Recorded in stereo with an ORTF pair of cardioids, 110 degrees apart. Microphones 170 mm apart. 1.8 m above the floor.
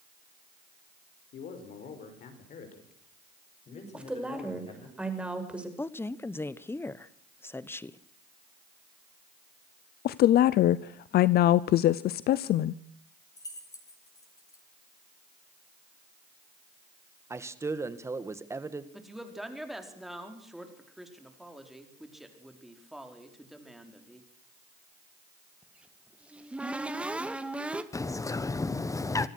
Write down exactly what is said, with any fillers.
Of the latter, I now possess. Well, Jenkins ain't here, said she. Of the latter, I now possess a specimen. I stood until it was evident. But you have done your best now, short of a Christian apology, which it would be folly to demand of thee.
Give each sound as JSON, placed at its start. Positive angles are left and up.
{"t": 1.3, "sound": "a man speaking", "azimuth_deg": 65, "distance_m": 6.0}
{"t": 3.9, "sound": "a woman speaking", "azimuth_deg": -5, "distance_m": 6.0}
{"t": 5.8, "sound": "a woman speaking", "azimuth_deg": 15, "distance_m": 1.2}
{"t": 10.1, "sound": "a woman speaking", "azimuth_deg": 65, "distance_m": 0.7}
{"t": 13.4, "sound": "keys jangling", "azimuth_deg": 20, "distance_m": 6.5}
{"t": 17.3, "sound": "a man speaking", "azimuth_deg": -15, "distance_m": 2.0}
{"t": 18.9, "sound": "a woman speaking", "azimuth_deg": 0, "distance_m": 4.5}
{"t": 25.6, "sound": "a cupboard door", "azimuth_deg": -10, "distance_m": 1.8}
{"t": 27.9, "sound": "a bird", "azimuth_deg": 20, "distance_m": 1.3}